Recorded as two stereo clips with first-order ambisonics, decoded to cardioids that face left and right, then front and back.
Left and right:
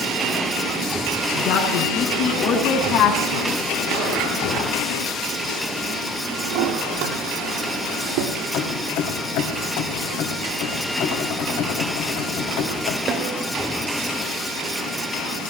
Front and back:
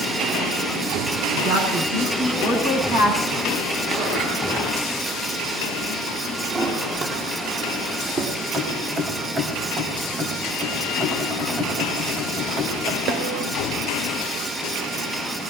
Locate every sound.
1.3 s a woman speaking: 130° left, 8 m; by 3.5 s 120° left, 5 m
3.8 s a zipper: 135° right, 7.5 m
6.4 s a toilet flushing: 115° right, 8.5 m
8.5 s keys jangling: 110° left, 3 m
13.1 s a snare drum: 155° right, 3 m